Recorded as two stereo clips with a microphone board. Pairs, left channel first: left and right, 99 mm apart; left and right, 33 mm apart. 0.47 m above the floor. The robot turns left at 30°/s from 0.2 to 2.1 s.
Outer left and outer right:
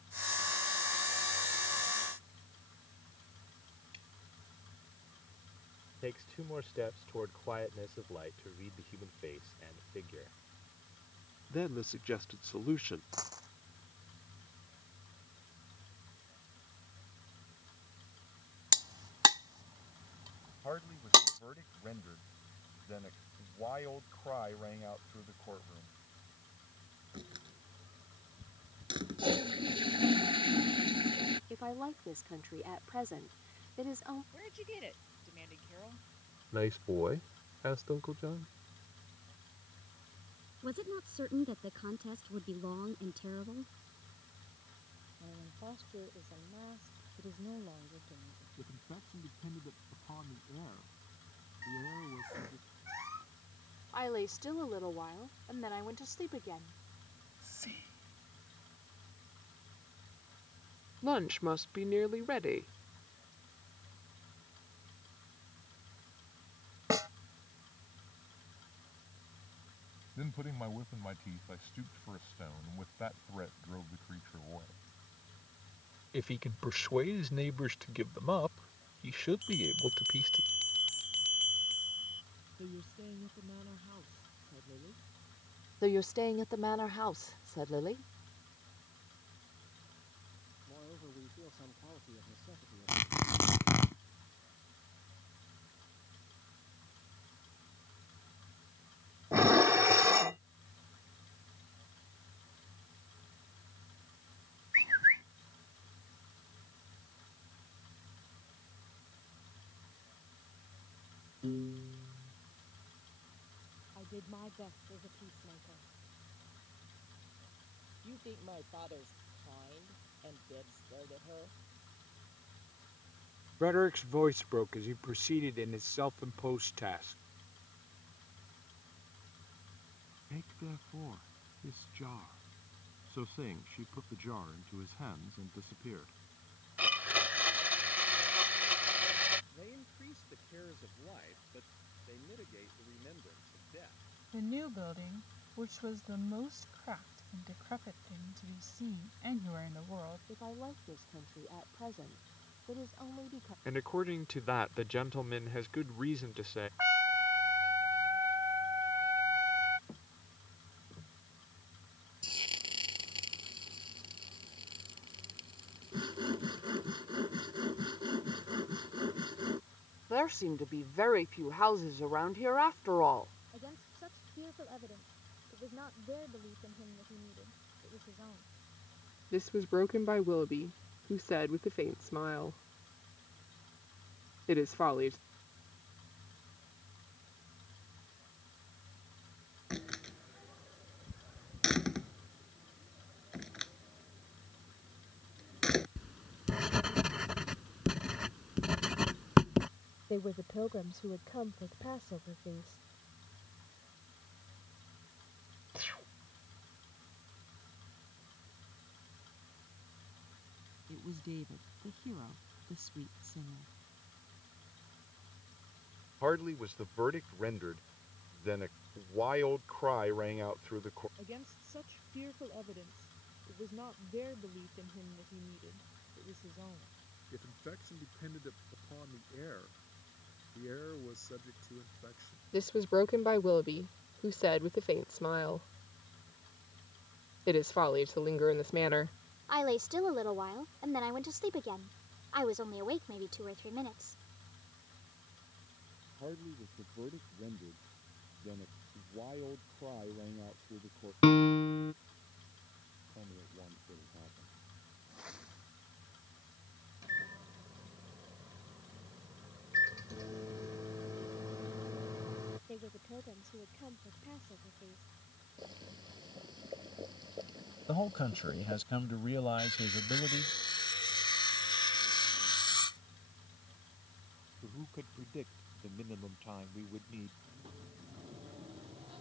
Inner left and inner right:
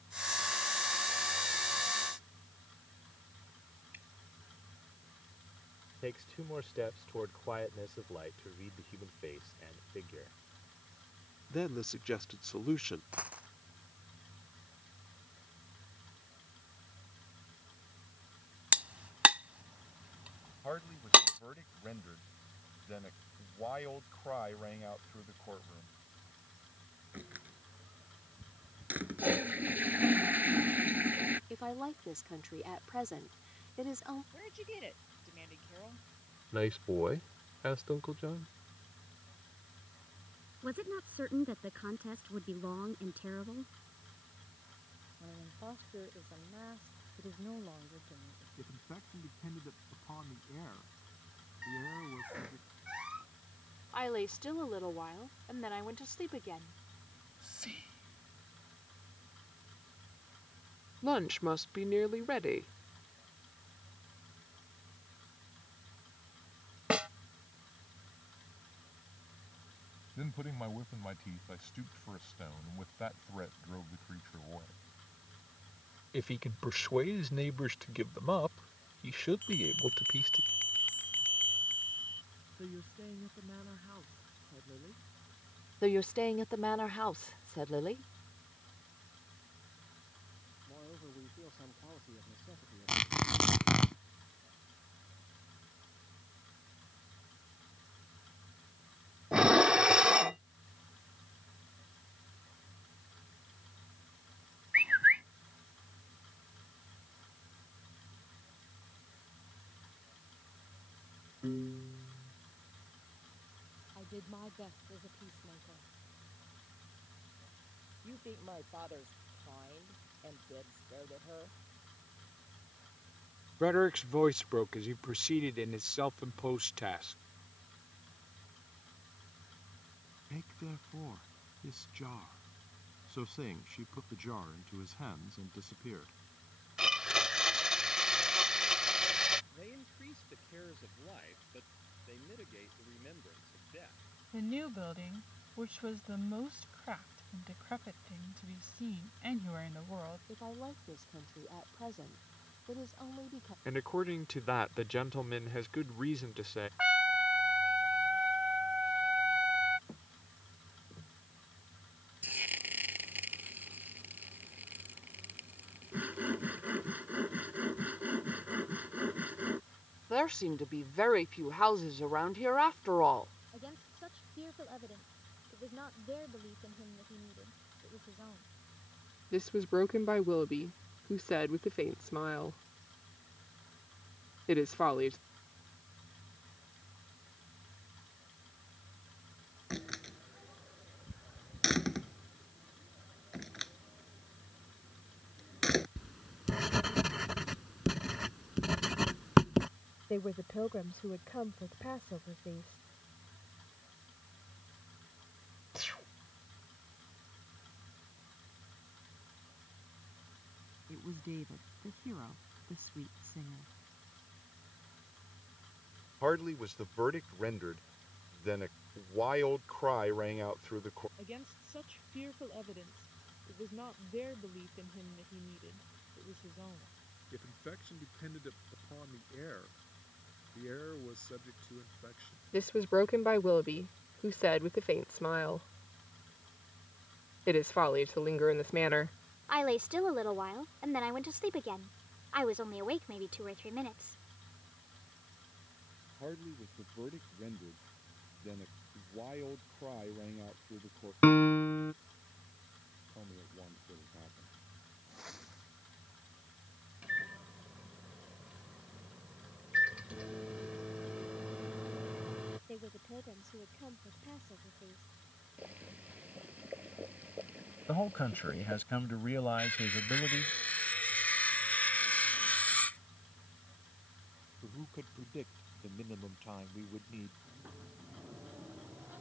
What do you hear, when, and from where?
3.9 s dripping: 70° right (ahead or behind)
6.0 s a man speaking: 10° left (ahead or behind)
11.5 s a man speaking: 15° left (ahead or behind)
13.1 s a dropped coin: 40° right (ahead or behind)
18.7 s a crack: 45° right (ahead or behind)
20.6 s a man speaking: 30° left (ahead or behind)
27.1 s a door slam: 55° right (ahead or behind)
29.2 s a toilet flushing: 60° right (ahead or behind)
31.5 s a woman speaking: 20° right (ahead or behind)
34.3 s a woman speaking: centre (ahead or behind)
36.5 s a man speaking: 35° right (ahead or behind)
40.6 s a woman speaking: 55° right (ahead or behind)
45.2 s a woman speaking: 85° right
48.6 s a man speaking: 75° left (ahead or behind)
51.6 s a squeak: 30° right (ahead or behind)
53.9 s a woman speaking: 35° left (ahead or behind)
57.1 s whispering: 25° right (ahead or behind)
61.0 s a woman speaking: 10° right (ahead or behind)
66.9 s a snare drum: 35° right (ahead or behind)
70.2 s a man speaking: 15° left (ahead or behind)
76.1 s a man speaking: 5° right (ahead or behind)
79.4 s a bell: 65° left (ahead or behind)
82.6 s a woman speaking: 75° right (ahead or behind)
85.8 s a woman speaking: 40° left (ahead or behind)
90.7 s a man speaking: 35° left (ahead or behind)
92.9 s tearing paper: 30° left (ahead or behind)
99.3 s dishes clattering: 30° right (ahead or behind)
104.7 s a bird: 40° right (ahead or behind)
111.4 s a piano: 75° right (ahead or behind)
114.0 s a woman speaking: 15° left (ahead or behind)
118.0 s a woman speaking: 80° right
123.6 s a man speaking: 25° right (ahead or behind)
130.3 s a man speaking: 20° right (ahead or behind)
136.8 s a blender: 20° right (ahead or behind)
139.5 s a man speaking: 30° left (ahead or behind)
144.3 s a woman speaking: 40° right (ahead or behind)
150.3 s a woman speaking: 15° left (ahead or behind)
153.7 s a man speaking: 10° left (ahead or behind)
156.8 s a trumpet: 35° right (ahead or behind)
159.9 s footsteps: 20° left (ahead or behind)
162.2 s frying: 60° right (ahead or behind)
165.9 s sawing: 50° right (ahead or behind)
170.1 s a woman speaking: 25° left (ahead or behind)
173.5 s a woman speaking: 30° right (ahead or behind)
179.3 s a woman speaking: 25° left (ahead or behind)
189.7 s a door slam: 5° left (ahead or behind)
196.0 s writing: 5° right (ahead or behind)
200.1 s a woman speaking: 50° left (ahead or behind)
205.7 s a gunshot: 15° right (ahead or behind)
210.9 s a woman speaking: 75° right (ahead or behind)
216.2 s a man speaking: 15° right (ahead or behind)
221.2 s a woman speaking: 30° right (ahead or behind)
227.3 s a man speaking: 35° left (ahead or behind)
232.5 s a woman speaking: 55° left (ahead or behind)
239.5 s a woman speaking: 45° right (ahead or behind)
246.2 s a man speaking: 55° right (ahead or behind)
251.2 s a piano: 80° left
253.1 s a man speaking: 80° right
255.1 s a whoosh: 10° right (ahead or behind)
257.0 s a microwave: 40° right (ahead or behind)
262.7 s a woman speaking: 5° left (ahead or behind)
265.6 s boiling: 50° right (ahead or behind)
267.9 s a man speaking: 65° left (ahead or behind)
269.6 s cutlery clinking: 50° left (ahead or behind)
274.6 s a man speaking: 5° right (ahead or behind)
277.4 s a sliding door: 75° right (ahead or behind)